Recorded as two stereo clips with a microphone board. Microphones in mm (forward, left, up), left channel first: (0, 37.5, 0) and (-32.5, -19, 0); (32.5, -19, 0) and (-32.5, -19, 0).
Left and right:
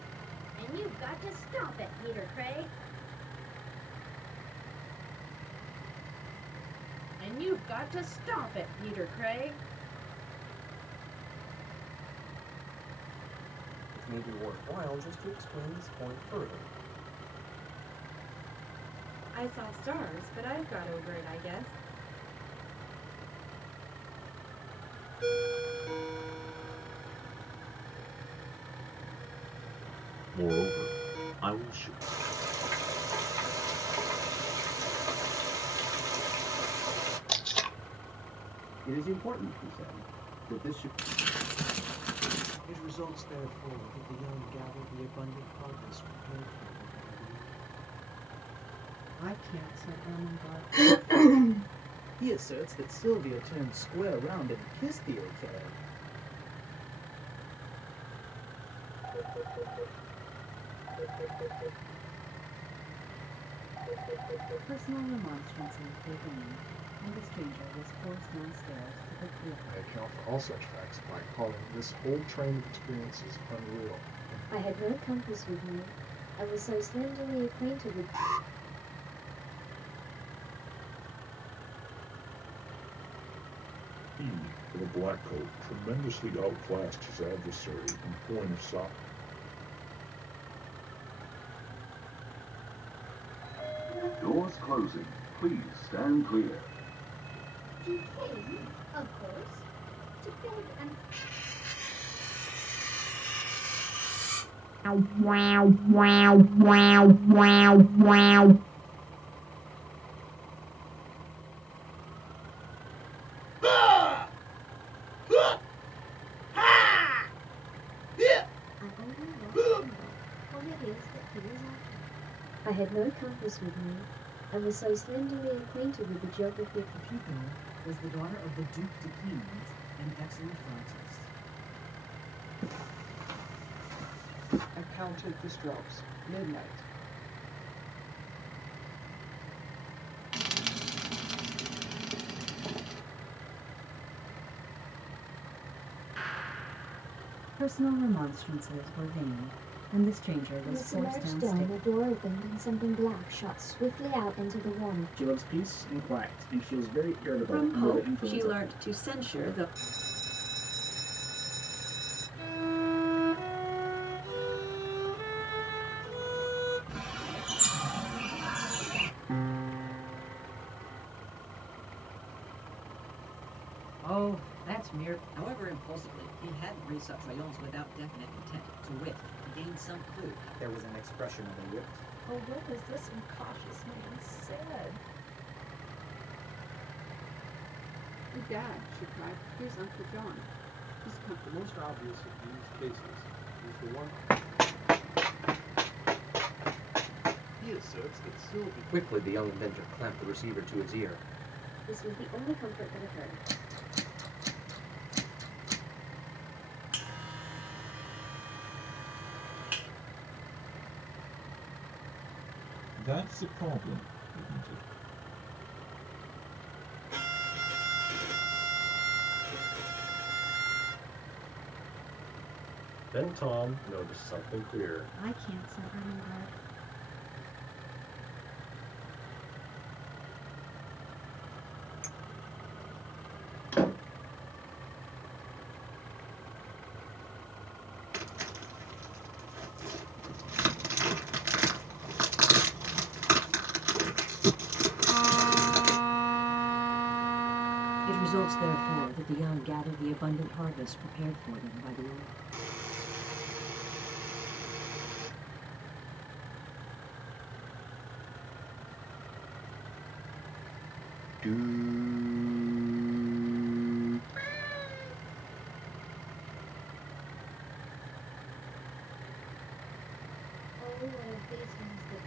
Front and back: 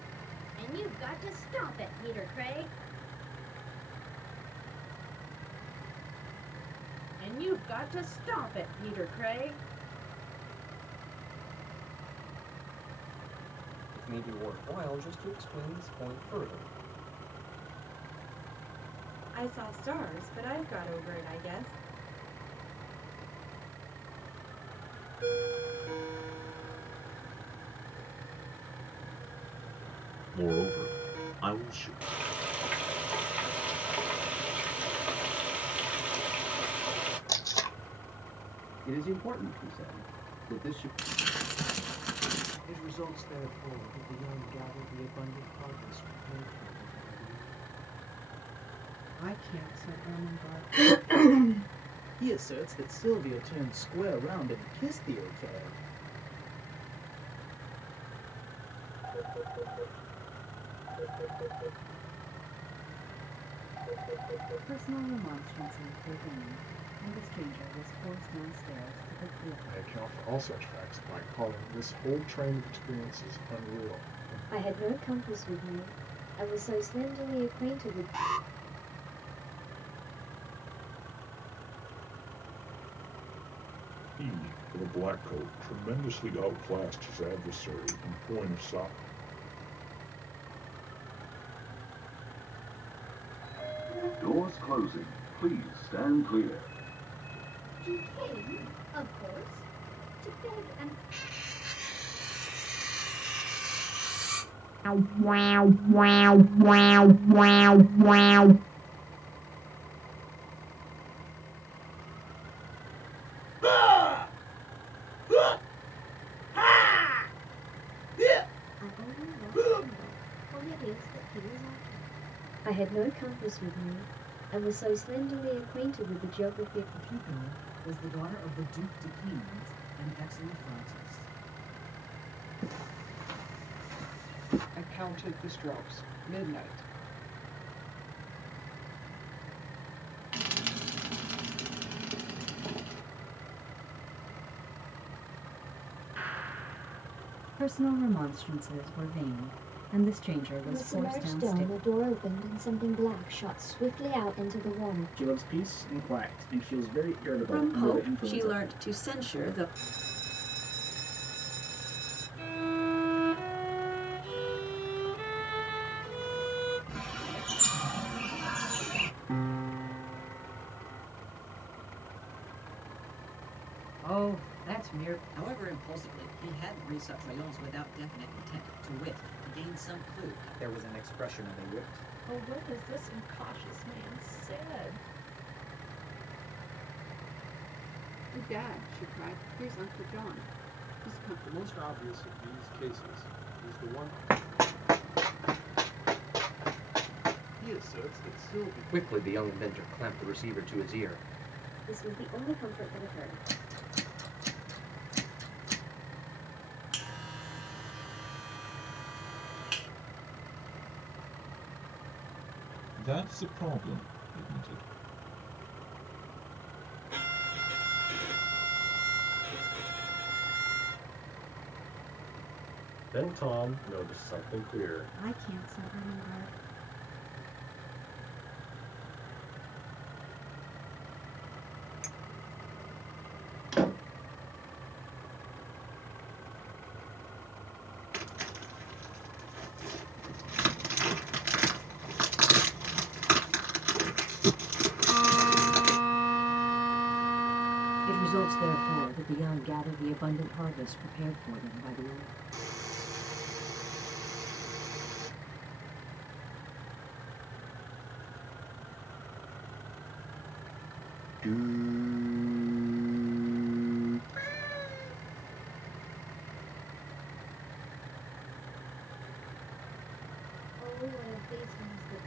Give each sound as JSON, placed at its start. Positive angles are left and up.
{"t": 0.6, "sound": "a woman speaking", "azimuth_deg": -105, "distance_m": 1.5}
{"t": 7.2, "sound": "a woman speaking", "azimuth_deg": -35, "distance_m": 1.1}
{"t": 13.9, "sound": "a man speaking", "azimuth_deg": -130, "distance_m": 3.0}
{"t": 19.3, "sound": "a woman speaking", "azimuth_deg": -160, "distance_m": 2.0}
{"t": 25.2, "sound": "a ringtone", "azimuth_deg": 135, "distance_m": 0.7}
{"t": 30.3, "sound": "a man speaking", "azimuth_deg": -95, "distance_m": 1.2}
{"t": 32.0, "sound": "frying", "azimuth_deg": -110, "distance_m": 0.9}
{"t": 37.3, "sound": "tape being pulled", "azimuth_deg": -15, "distance_m": 0.7}
{"t": 38.9, "sound": "a man speaking", "azimuth_deg": 60, "distance_m": 1.5}
{"t": 41.0, "sound": "crumpling", "azimuth_deg": 70, "distance_m": 0.8}
{"t": 42.7, "sound": "a woman speaking", "azimuth_deg": -15, "distance_m": 1.2}
{"t": 49.1, "sound": "a woman speaking", "azimuth_deg": -95, "distance_m": 1.5}
{"t": 50.7, "sound": "throat clearing", "azimuth_deg": 60, "distance_m": 1.0}
{"t": 52.2, "sound": "a man speaking", "azimuth_deg": -155, "distance_m": 1.9}
{"t": 59.0, "sound": "a phone ringing", "azimuth_deg": -140, "distance_m": 2.0}
{"t": 64.7, "sound": "a woman speaking", "azimuth_deg": -150, "distance_m": 1.2}
{"t": 69.7, "sound": "a man speaking", "azimuth_deg": -125, "distance_m": 3.0}
{"t": 74.5, "sound": "a woman speaking", "azimuth_deg": -130, "distance_m": 2.5}
{"t": 78.1, "sound": "an alarm", "azimuth_deg": -105, "distance_m": 1.6}
{"t": 84.2, "sound": "a man speaking", "azimuth_deg": -135, "distance_m": 2.5}
{"t": 87.9, "sound": "a clink", "azimuth_deg": -140, "distance_m": 2.0}
{"t": 93.4, "sound": "a sliding door", "azimuth_deg": 40, "distance_m": 0.7}
{"t": 97.8, "sound": "a woman speaking", "azimuth_deg": -110, "distance_m": 1.5}
{"t": 101.1, "sound": "cutlery clinking", "azimuth_deg": 105, "distance_m": 1.3}
{"t": 104.8, "sound": "an alarm", "azimuth_deg": -75, "distance_m": 0.8}
{"t": 113.6, "sound": "a scream", "azimuth_deg": 0, "distance_m": 1.4}
{"t": 118.8, "sound": "a woman speaking", "azimuth_deg": 40, "distance_m": 1.8}
{"t": 122.7, "sound": "a woman speaking", "azimuth_deg": -115, "distance_m": 1.9}
{"t": 126.9, "sound": "a man speaking", "azimuth_deg": 60, "distance_m": 1.6}
{"t": 132.6, "sound": "footsteps", "azimuth_deg": -155, "distance_m": 1.0}
{"t": 134.8, "sound": "a woman speaking", "azimuth_deg": -120, "distance_m": 2.5}
{"t": 140.3, "sound": "frying", "azimuth_deg": 165, "distance_m": 1.2}
{"t": 146.2, "sound": "a gunshot", "azimuth_deg": 150, "distance_m": 0.7}
{"t": 147.6, "sound": "a woman speaking", "azimuth_deg": -115, "distance_m": 2.5}
{"t": 150.7, "sound": "a woman speaking", "azimuth_deg": -130, "distance_m": 2.0}
{"t": 155.2, "sound": "a man speaking", "azimuth_deg": -140, "distance_m": 1.2}
{"t": 157.5, "sound": "a woman speaking", "azimuth_deg": -90, "distance_m": 1.2}
{"t": 159.8, "sound": "a bell", "azimuth_deg": -135, "distance_m": 2.5}
{"t": 162.4, "sound": "a violin", "azimuth_deg": -120, "distance_m": 1.6}
{"t": 166.9, "sound": "a bird", "azimuth_deg": -60, "distance_m": 0.7}
{"t": 169.3, "sound": "a piano", "azimuth_deg": -155, "distance_m": 3.0}
{"t": 174.0, "sound": "a man speaking", "azimuth_deg": 50, "distance_m": 1.2}
{"t": 175.3, "sound": "a man speaking", "azimuth_deg": 85, "distance_m": 1.9}
{"t": 180.6, "sound": "a man speaking", "azimuth_deg": -115, "distance_m": 2.0}
{"t": 182.3, "sound": "a woman speaking", "azimuth_deg": -120, "distance_m": 3.0}
{"t": 188.3, "sound": "a woman speaking", "azimuth_deg": -115, "distance_m": 3.0}
{"t": 191.4, "sound": "a man speaking", "azimuth_deg": -110, "distance_m": 1.3}
{"t": 194.3, "sound": "running footsteps", "azimuth_deg": 120, "distance_m": 0.5}
{"t": 197.6, "sound": "a man speaking", "azimuth_deg": -60, "distance_m": 1.1}
{"t": 198.9, "sound": "a man speaking", "azimuth_deg": -115, "distance_m": 1.9}
{"t": 201.9, "sound": "a woman speaking", "azimuth_deg": 15, "distance_m": 1.2}
{"t": 203.5, "sound": "scissors", "azimuth_deg": -140, "distance_m": 1.5}
{"t": 206.9, "sound": "a buzzer", "azimuth_deg": -110, "distance_m": 1.1}
{"t": 213.0, "sound": "a man speaking", "azimuth_deg": -110, "distance_m": 2.0}
{"t": 217.1, "sound": "a violin", "azimuth_deg": -140, "distance_m": 1.0}
{"t": 223.1, "sound": "a man speaking", "azimuth_deg": 20, "distance_m": 1.4}
{"t": 225.2, "sound": "a woman speaking", "azimuth_deg": 175, "distance_m": 1.9}
{"t": 232.0, "sound": "a clink", "azimuth_deg": 105, "distance_m": 1.1}
{"t": 233.7, "sound": "a door slam", "azimuth_deg": 100, "distance_m": 1.0}
{"t": 238.1, "sound": "tearing paper", "azimuth_deg": -140, "distance_m": 2.0}
{"t": 245.0, "sound": "a violin", "azimuth_deg": -165, "distance_m": 1.9}
{"t": 248.1, "sound": "a woman speaking", "azimuth_deg": 180, "distance_m": 1.1}
{"t": 252.5, "sound": "a buzzer", "azimuth_deg": -175, "distance_m": 1.2}
{"t": 261.4, "sound": "singing", "azimuth_deg": -170, "distance_m": 1.3}
{"t": 264.3, "sound": "a cat meowing", "azimuth_deg": 10, "distance_m": 0.5}
{"t": 270.8, "sound": "a woman speaking", "azimuth_deg": 40, "distance_m": 1.5}